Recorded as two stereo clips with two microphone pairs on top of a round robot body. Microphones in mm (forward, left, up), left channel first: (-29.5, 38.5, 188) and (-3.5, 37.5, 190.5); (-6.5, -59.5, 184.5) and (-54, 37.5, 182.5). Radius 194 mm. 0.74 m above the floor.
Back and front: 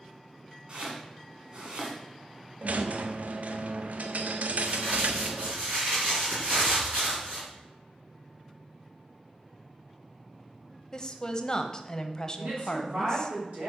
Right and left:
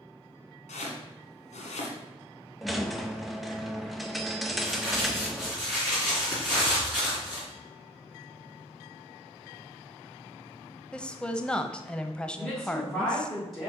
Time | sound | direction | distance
0.7 | chopping | 55° right | 1.6 m
2.6 | a squeak | 25° left | 0.6 m
4.5 | a crack | 30° left | 3.5 m
10.9 | a woman speaking | 145° right | 0.9 m
12.4 | a woman speaking | 25° left | 3.5 m